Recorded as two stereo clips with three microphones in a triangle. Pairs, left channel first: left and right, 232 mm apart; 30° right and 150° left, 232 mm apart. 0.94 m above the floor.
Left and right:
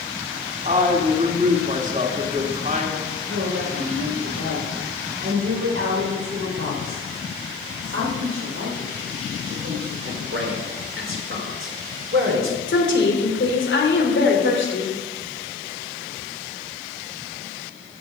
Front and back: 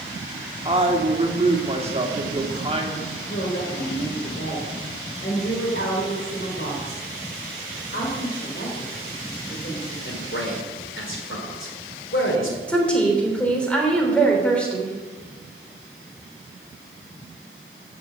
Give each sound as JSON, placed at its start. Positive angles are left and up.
{"t": 0.7, "sound": "a woman speaking", "azimuth_deg": -145, "distance_m": 2.0}
{"t": 3.1, "sound": "a woman speaking", "azimuth_deg": -75, "distance_m": 3.0}
{"t": 10.1, "sound": "a man speaking", "azimuth_deg": -60, "distance_m": 4.0}
{"t": 12.7, "sound": "a woman speaking", "azimuth_deg": 55, "distance_m": 3.0}